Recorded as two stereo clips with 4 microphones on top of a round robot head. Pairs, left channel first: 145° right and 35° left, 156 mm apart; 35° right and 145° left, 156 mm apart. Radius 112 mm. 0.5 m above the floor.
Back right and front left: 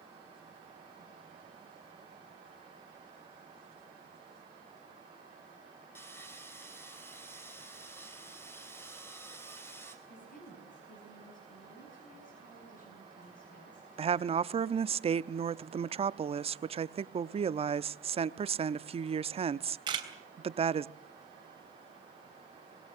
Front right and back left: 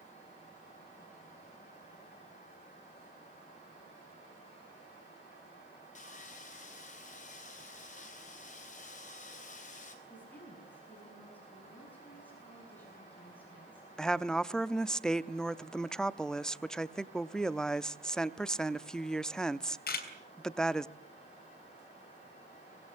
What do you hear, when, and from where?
6.0 s sawing: 70° right, 3.5 m
10.1 s a woman speaking: 115° right, 7 m
14.0 s a woman speaking: 50° left, 0.8 m
19.9 s a camera shutter: 25° right, 3.5 m